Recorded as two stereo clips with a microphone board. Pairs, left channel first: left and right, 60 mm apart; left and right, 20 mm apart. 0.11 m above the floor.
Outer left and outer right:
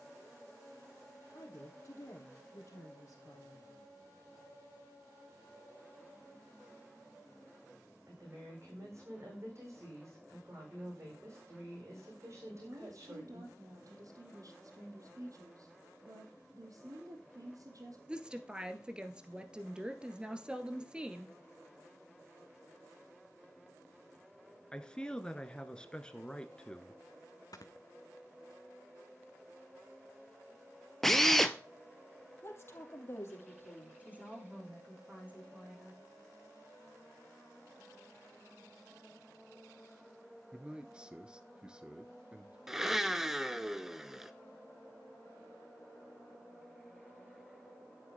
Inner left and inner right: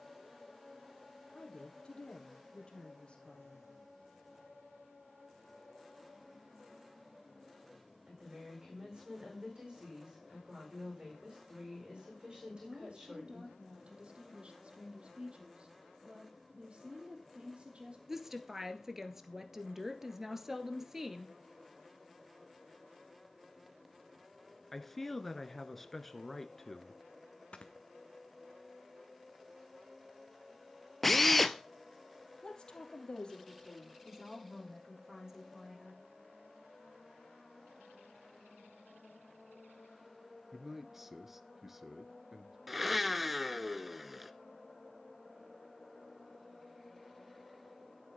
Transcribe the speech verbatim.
I did today, returned the scholar. At the very commencement of the disease, a globule vapus three is sufficient to cut short. This defiance against wet and dirt is now seldom seen. I feel that I have a special right to. Let's talk of those, if you please. Dissolve Romic with Franzi Finer. Good night, sis, he said, and...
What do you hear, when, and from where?
1.3 s a woman speaking: 50° left (ahead or behind), 3.5 m
8.1 s a woman speaking: 50° right (ahead or behind), 8 m
12.5 s a woman speaking: 65° right (ahead or behind), 4.5 m
18.1 s a woman speaking: 15° right (ahead or behind), 1.9 m
24.7 s a man speaking: 10° left (ahead or behind), 1.4 m
27.5 s snoring: 75° left (ahead or behind), 1.5 m
31.0 s a drill: 5° left (ahead or behind), 1.2 m
32.4 s a woman speaking: 40° left (ahead or behind), 4 m
34.0 s a woman speaking: 25° right (ahead or behind), 5.5 m
40.5 s a man speaking: 15° right (ahead or behind), 1.2 m
42.7 s a blender: 10° right (ahead or behind), 0.9 m